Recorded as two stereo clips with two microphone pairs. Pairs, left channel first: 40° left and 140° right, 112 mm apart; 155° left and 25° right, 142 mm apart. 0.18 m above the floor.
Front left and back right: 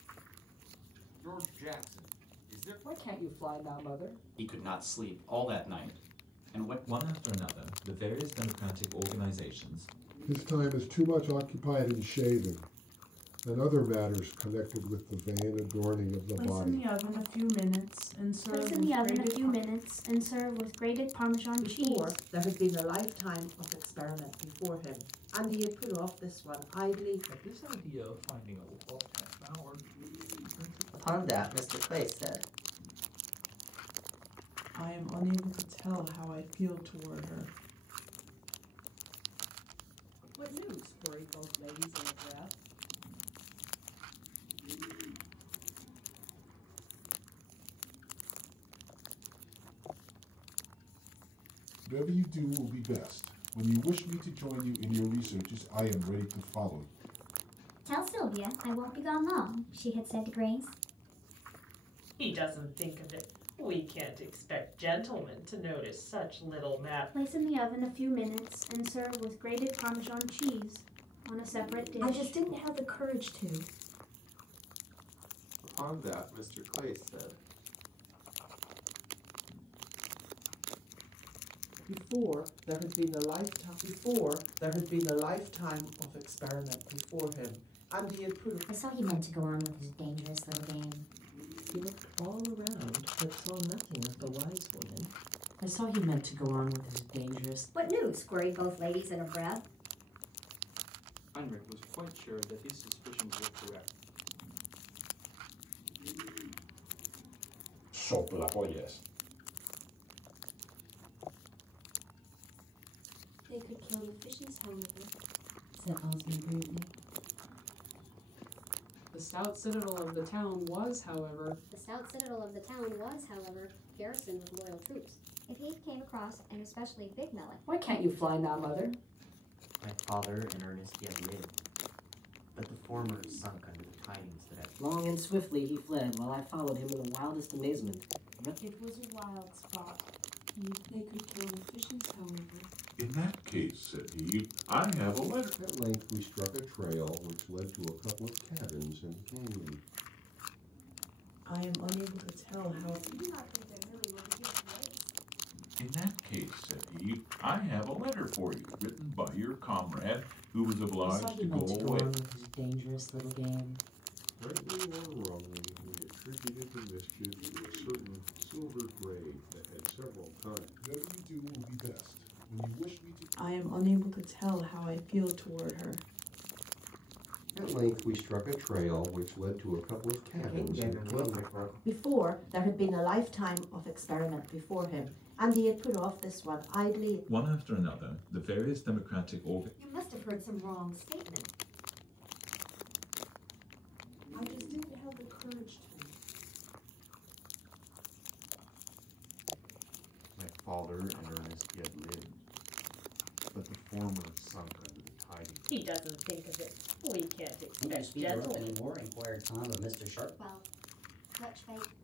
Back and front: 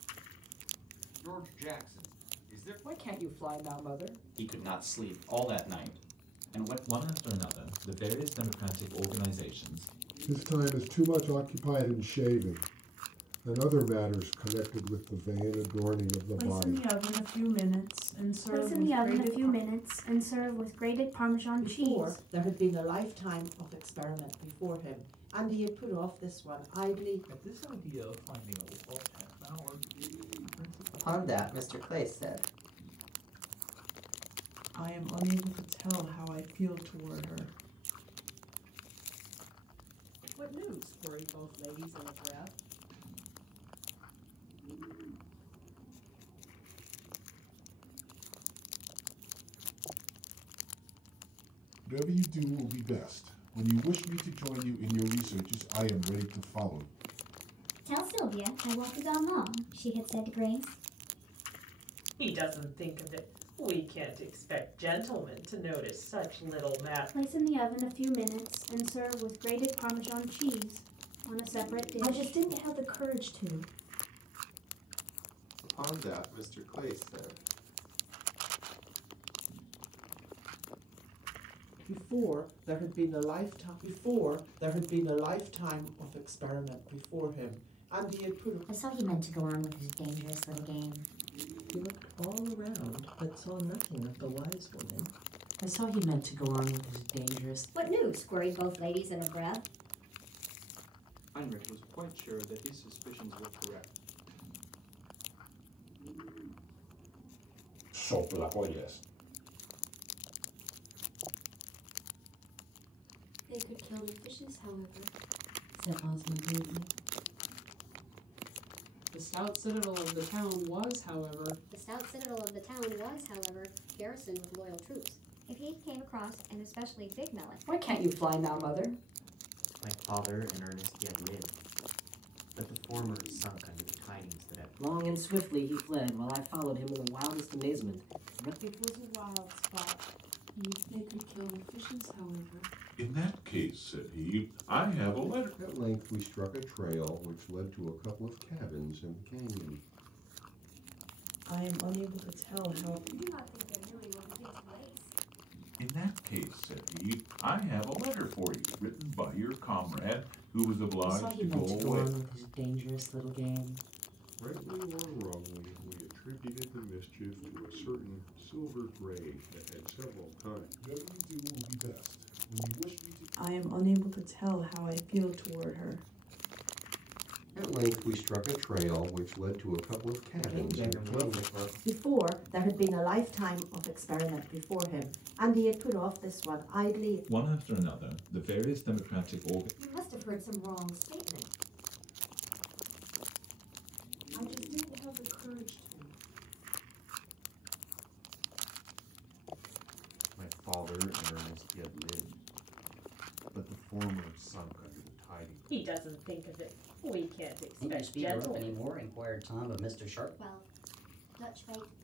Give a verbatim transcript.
George Jackson, is there... Why can't you fly now, Mother? He could not sleep all that night. And what... One after another, the various democratic organizations... His time is too much occupied in shaving and other matters connected with the vain adorning of the Place body. Place in the oven a few minutes and serve Place in the oven a few minutes and serve with grated Parmesan before, cheese. There had been a lifetime of experiment before him, and he had put off this one idly. But this idea of finding a wolf half hour. Upon that, Mister Clay said, I am unable to tell how I feel toward her. What news? Queried both ladies in a breath. Whatever you do will be best. When you wish me to join you in your researches, I am ready to follow. Tell Sylvia my work is all wrong, she had said to Grace. He doesn't think of it. We can't expect gentlemen to notice such little matter. Place in the oven a few minutes and serve with grated Parmesan cheese on a separate dish. I just didn't have the courage to. Upon that, Mister Clay said, Before there had been a lifetime. Before there had been a lifetime of experiment before him, and he had put. I saw he meant to go on with his dangerous little game. He looked all around, but saw nothing of the wise woman. I saw he meant to go on with his dangerous... What news? Queried both ladies in a breath. Heinrich was quite sure that his suspicions were correct. Sopla-polles. They could kill the fishes, however, said Osmond gravely. The stout citadel of the town was, however... The stout citadel of the town was, however, garrisoned with loyal troops. If he came across, and especially Big Melon... Why can't you fly now, Mother? My father and Ernest yet lived, but the former sunk under the tidings that I... Long and swiftly he fled, while I followed him in the wildest amazement. It was a wild spot. They could kill the fishes, however. In that case, said he, I have a letter. At length we struck a trail which led to a couple of cabins in the canyon. I am unable to tell how... You do not think they really were to give place. In that case, said he, I have a letter for you, written by your comrade, who was obliged to go away. With his dangerous little game. Rightly or wrongly, we attributed the mischief to a certain silver gray that had several kinds. Whatever you do will be best. When you wish me to... I am unable to tell how I feel toward her. At length we struck a trail which led to a couple of cabins. Before, there had been a lifetime of experiment before him, and he had put off this one idly. One after another, the various democratic organs... You must have heard some wrong statement. I just didn't have the courage to. My father and Ernest yet lived, but the former sunk under the tidings. He doesn't think of it. We can't expect gentlemen. Don't speak up anymore, inquired Tom of Mister Sharp. Well, such fate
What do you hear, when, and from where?
1.2 s a man speaking: 145° right, 1.0 m
2.8 s a man speaking: 60° left, 1.2 m
4.4 s a man speaking: 135° left, 1.9 m
6.9 s a man speaking: 170° right, 2 m
10.3 s a man speaking: 70° right, 1.2 m
16.4 s a woman speaking: 95° left, 1.4 m
18.5 s a woman speaking: 110° left, 1.2 m
21.6 s a woman speaking: 35° right, 2 m
27.3 s a man speaking: 70° right, 1.8 m
30.9 s a man speaking: 135° left, 1.1 m
34.7 s a woman speaking: 100° right, 1.7 m
40.4 s a woman speaking: 25° left, 2 m
51.9 s a man speaking: 95° right, 1.5 m
57.9 s a woman speaking: 145° left, 1.9 m
62.2 s a woman speaking: 40° right, 1.7 m
67.1 s a woman speaking: 145° left, 1.3 m
72.0 s a woman speaking: 50° right, 1.5 m
75.6 s a man speaking: 175° left, 1.1 m
81.9 s a woman speaking: 130° right, 1.5 m
83.8 s a woman speaking: 10° right, 1.9 m
88.7 s a woman speaking: 140° right, 1.0 m
91.7 s a woman speaking: 165° right, 1.9 m
95.6 s a woman speaking: 175° right, 1.2 m
97.8 s a woman speaking: 160° left, 1.6 m
101.3 s a man speaking: 125° left, 1.9 m
107.9 s a man speaking: 110° left, 1.8 m
113.5 s a woman speaking: 155° right, 1.6 m
119.1 s a woman speaking: straight ahead, 1.3 m
121.7 s a woman speaking: 125° right, 1.5 m
125.5 s a woman speaking: 35° left, 1.0 m
127.7 s a man speaking: 115° right, 1.1 m
129.8 s a man speaking: 160° left, 1.8 m
134.8 s a man speaking: 10° left, 1.0 m
138.6 s a woman speaking: 50° right, 1.6 m
140.9 s a woman speaking: 35° left, 1.8 m
143.0 s a man speaking: 175° left, 1.6 m
145.6 s a man speaking: 160° right, 2 m
151.4 s a woman speaking: 5° left, 2 m
153.1 s a woman speaking: 15° left, 2.5 m
155.8 s a man speaking: 155° left, 1.0 m
161.0 s a woman speaking: 65° left, 1.3 m
164.4 s a man speaking: 140° right, 1.2 m
170.8 s a man speaking: 20° left, 2.5 m
173.4 s a woman speaking: 30° right, 1.0 m
177.6 s a man speaking: 120° right, 1.1 m
180.4 s a man speaking: 160° right, 1.8 m
181.8 s a woman speaking: 30° right, 1.1 m
187.3 s a man speaking: 140° left, 2 m
189.8 s a woman speaking: 115° left, 1.2 m
194.3 s a woman speaking: 20° left, 1.9 m
200.4 s a man speaking: 15° right, 1.0 m
205.7 s a woman speaking: 115° left, 1.6 m
207.8 s a man speaking: 50° left, 1.6 m
210.4 s a woman speaking: 145° left, 2 m